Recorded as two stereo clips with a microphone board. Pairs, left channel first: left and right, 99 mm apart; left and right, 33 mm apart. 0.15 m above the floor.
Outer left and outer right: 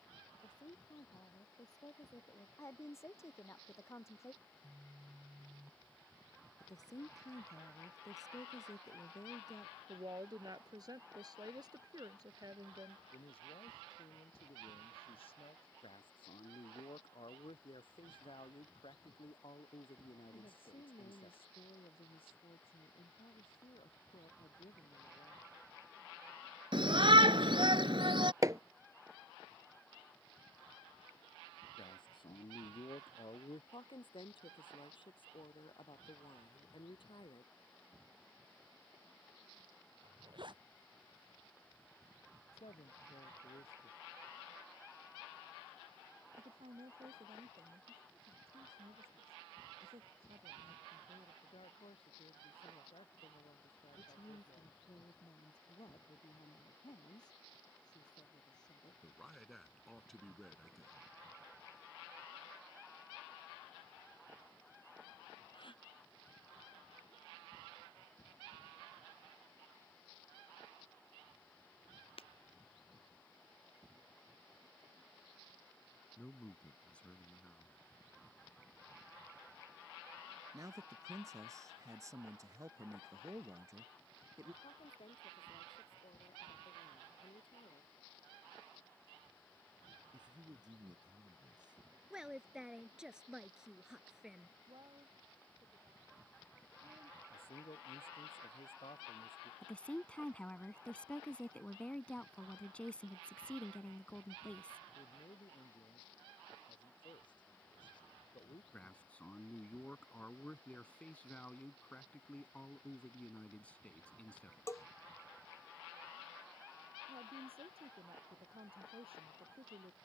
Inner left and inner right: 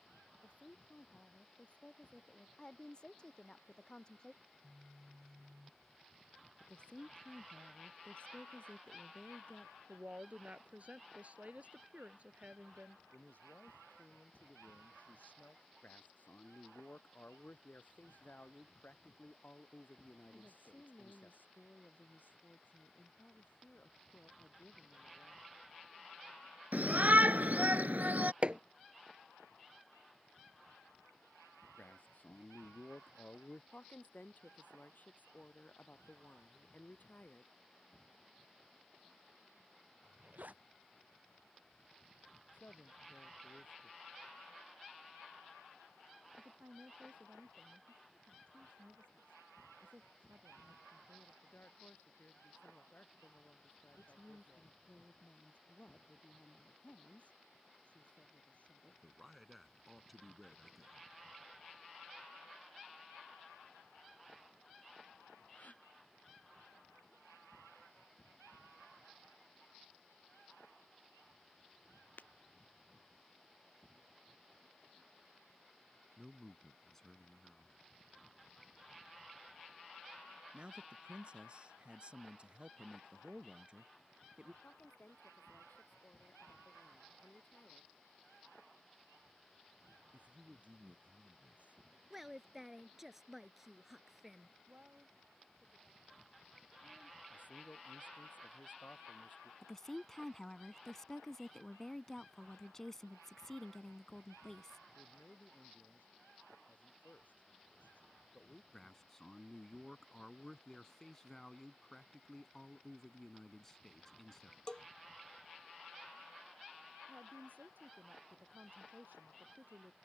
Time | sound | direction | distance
0.3 | a woman speaking | 50° left (ahead or behind) | ?
2.6 | a woman speaking | 30° left (ahead or behind) | ?
4.4 | a phone buzzing | 30° right (ahead or behind) | ?
6.6 | a woman speaking | 40° left (ahead or behind) | ?
9.9 | a woman speaking | 45° right (ahead or behind) | ?
13.1 | a man speaking | 70° left (ahead or behind) | ?
15.8 | a man speaking | 60° left (ahead or behind) | ?
20.3 | a woman speaking | 65° left (ahead or behind) | ?
26.7 | a shout | 55° right (ahead or behind) | ?
28.4 | hammering | 35° right (ahead or behind) | ?
31.8 | a man speaking | 55° left (ahead or behind) | ?
33.7 | a woman speaking | 55° left (ahead or behind) | ?
40.0 | a zipper | 55° right (ahead or behind) | ?
42.5 | a man speaking | 85° left | ?
46.4 | a woman speaking | 75° right (ahead or behind) | ?
51.4 | a woman speaking | 75° left (ahead or behind) | ?
54.0 | a woman speaking | 45° left (ahead or behind) | ?
59.0 | a man speaking | centre (ahead or behind) | ?
65.5 | a gasp | 60° left (ahead or behind) | ?
72.2 | breaking glass | 70° left (ahead or behind) | ?
76.2 | a man speaking | 10° left (ahead or behind) | ?
80.5 | a man speaking | 35° right (ahead or behind) | ?
84.6 | a woman speaking | 70° left (ahead or behind) | ?
90.1 | a man speaking | 45° right (ahead or behind) | ?
92.1 | a woman speaking | 5° right (ahead or behind) | ?
94.7 | a woman speaking | 50° right (ahead or behind) | ?
97.3 | a man speaking | 65° left (ahead or behind) | ?
99.6 | a woman speaking | 10° left (ahead or behind) | ?
105.0 | a man speaking | 50° left (ahead or behind) | ?
108.7 | a man speaking | 15° left (ahead or behind) | ?
114.7 | a bell | 30° left (ahead or behind) | ?
117.1 | a woman speaking | 70° right (ahead or behind) | ?